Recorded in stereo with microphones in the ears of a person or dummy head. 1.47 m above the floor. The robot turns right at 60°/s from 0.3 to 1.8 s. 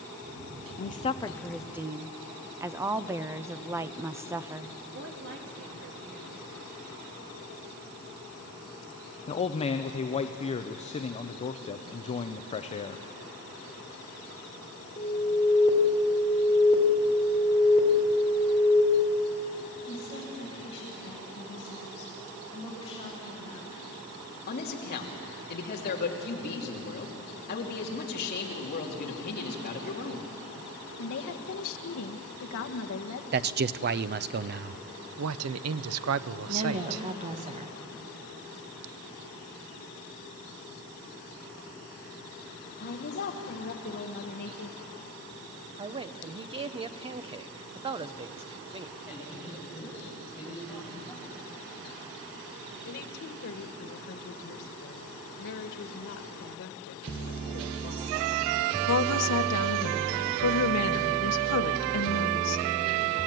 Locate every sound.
0.8 s a woman speaking: 135° left, 0.6 m; by 4.8 s 165° right, 0.6 m
4.9 s a woman speaking: 60° right (ahead or behind), 2.5 m
9.3 s a man speaking: 30° left (ahead or behind), 0.6 m
15.0 s an alarm: 25° left (ahead or behind), 3.5 m
19.8 s a woman speaking: 25° left (ahead or behind), 9.5 m
24.5 s a man speaking: 45° left (ahead or behind), 3 m
31.0 s a woman speaking: 65° left (ahead or behind), 1.4 m
33.3 s a man speaking: 50° right (ahead or behind), 0.6 m
35.2 s a man speaking: 80° right, 0.6 m
36.5 s a woman speaking: 40° right (ahead or behind), 1.7 m
42.8 s a woman speaking: 50° left (ahead or behind), 1.3 m
45.8 s a man speaking: 30° right (ahead or behind), 0.8 m
49.1 s a man speaking: 10° right (ahead or behind), 9 m
52.9 s a woman speaking: 70° left (ahead or behind), 1.5 m
58.9 s a woman speaking: 80° left, 1.3 m